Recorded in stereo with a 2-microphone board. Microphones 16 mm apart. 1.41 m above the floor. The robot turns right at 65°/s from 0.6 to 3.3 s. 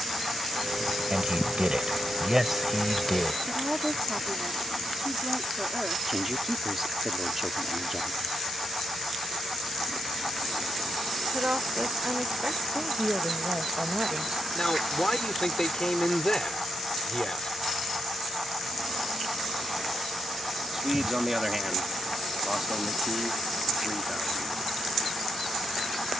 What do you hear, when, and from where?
1.1 s a man speaking: 110° right; by 3.4 s 30° left
3.5 s a woman speaking: 35° right (ahead or behind)
6.1 s a man speaking: 15° right (ahead or behind)
11.3 s a woman speaking: 70° right (ahead or behind)
12.8 s a woman speaking: 75° right (ahead or behind)
14.6 s a man speaking: 50° left (ahead or behind)
20.7 s a man speaking: 25° right (ahead or behind)